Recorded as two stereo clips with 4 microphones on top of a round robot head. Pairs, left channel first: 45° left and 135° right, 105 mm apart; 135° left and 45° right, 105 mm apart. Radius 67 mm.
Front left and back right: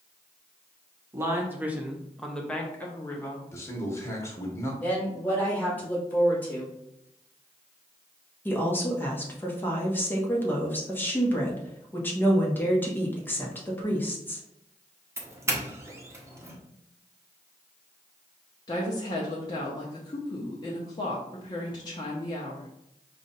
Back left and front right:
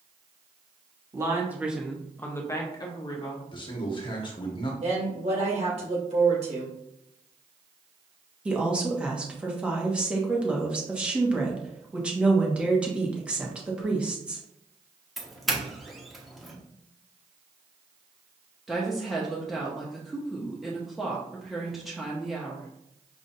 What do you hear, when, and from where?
1.1 s a woman speaking: 85° right, 1.0 m; by 3.4 s 110° left, 1.4 m
3.5 s a man speaking: 105° left, 1.3 m
4.8 s a woman speaking: 30° right, 2 m
8.4 s a woman speaking: 20° left, 1.2 m
15.2 s a doorbell: 135° right, 1.0 m
18.7 s a woman speaking: 45° left, 0.9 m